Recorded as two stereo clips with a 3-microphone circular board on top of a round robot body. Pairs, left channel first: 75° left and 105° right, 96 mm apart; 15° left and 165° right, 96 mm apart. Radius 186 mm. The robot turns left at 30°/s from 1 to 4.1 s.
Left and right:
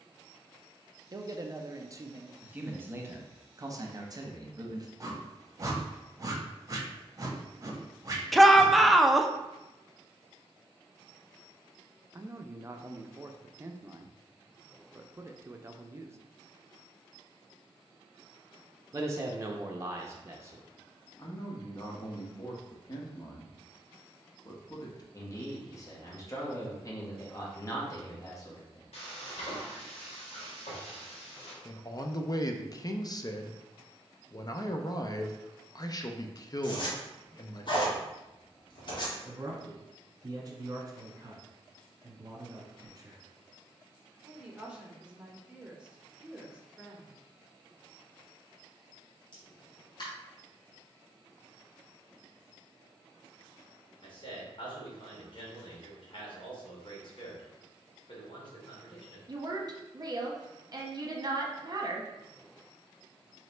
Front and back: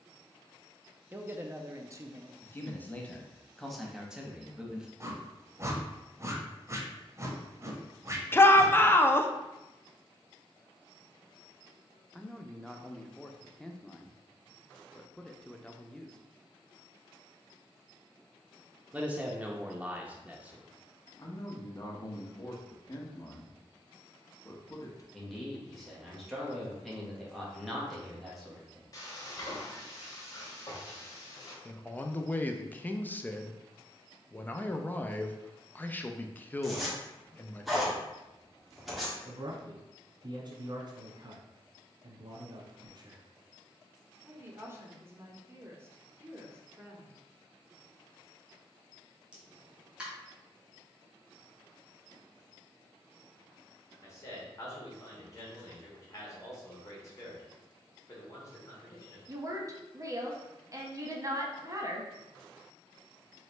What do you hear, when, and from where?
1.1 s a man speaking: 110° right, 0.7 m; by 2.3 s 145° right, 0.7 m
2.4 s a man speaking: 35° right, 1.0 m; by 4.9 s 85° right, 1.0 m
5.0 s a whoosh: 130° right, 1.0 m
8.3 s a shout: 15° right, 0.6 m
12.1 s a man speaking: 65° right, 0.7 m
18.9 s a man speaking: 105° right, 0.7 m
21.2 s a man speaking: 45° left, 1.1 m
25.1 s a man speaking: 100° left, 1.5 m
28.9 s frying: 70° left, 1.2 m
31.6 s a man speaking: 75° left, 0.7 m
36.6 s a zipper: 105° left, 1.4 m
39.2 s a man speaking: 145° right, 1.3 m
44.2 s a woman speaking: 170° right, 1.3 m
49.3 s a pop: 115° left, 1.3 m
54.0 s a man speaking: 65° left, 2 m
59.3 s a woman speaking: 130° right, 1.1 m